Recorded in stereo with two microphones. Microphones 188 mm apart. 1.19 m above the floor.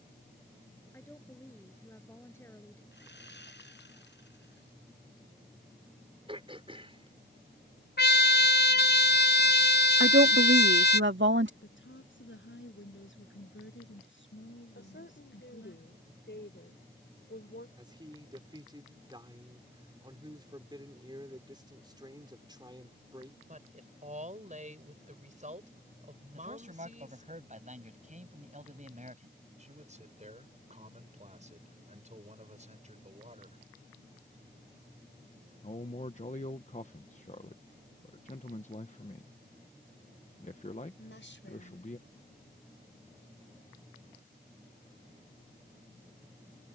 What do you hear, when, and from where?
0.9 s a woman speaking: 10° left (ahead or behind)
2.9 s sawing: 70° left (ahead or behind)
6.3 s throat clearing: 30° right (ahead or behind)
8.0 s a trumpet: 60° left (ahead or behind)
10.0 s a woman speaking: 80° right
11.6 s a woman speaking: 80° left
14.8 s a woman speaking: 70° left (ahead or behind)
17.8 s a man speaking: 20° right (ahead or behind)
23.5 s a woman speaking: 40° right (ahead or behind)
26.3 s a man speaking: 40° right (ahead or behind)
29.6 s a man speaking: 35° right (ahead or behind)
35.6 s a man speaking: 40° left (ahead or behind)
41.0 s a woman speaking: 80° left